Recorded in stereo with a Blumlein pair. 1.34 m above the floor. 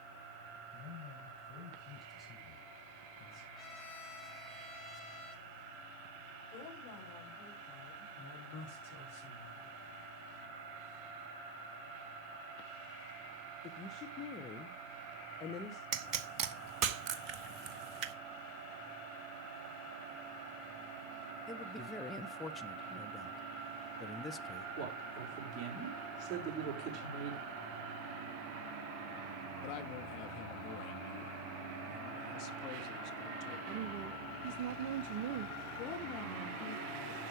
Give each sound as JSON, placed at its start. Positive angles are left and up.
{"t": 0.7, "sound": "a man speaking", "azimuth_deg": 5, "distance_m": 7.5}
{"t": 3.5, "sound": "a trumpet", "azimuth_deg": 20, "distance_m": 2.5}
{"t": 6.5, "sound": "a woman speaking", "azimuth_deg": 40, "distance_m": 6.0}
{"t": 8.2, "sound": "a man speaking", "azimuth_deg": 50, "distance_m": 4.5}
{"t": 13.6, "sound": "a woman speaking", "azimuth_deg": 25, "distance_m": 1.5}
{"t": 15.9, "sound": "a pop", "azimuth_deg": -35, "distance_m": 1.6}
{"t": 21.5, "sound": "a man speaking", "azimuth_deg": 15, "distance_m": 1.0}
{"t": 24.8, "sound": "a man speaking", "azimuth_deg": -15, "distance_m": 5.5}
{"t": 29.6, "sound": "a man speaking", "azimuth_deg": 40, "distance_m": 1.5}
{"t": 33.7, "sound": "a woman speaking", "azimuth_deg": -45, "distance_m": 0.5}
{"t": 35.8, "sound": "a woman speaking", "azimuth_deg": 40, "distance_m": 2.5}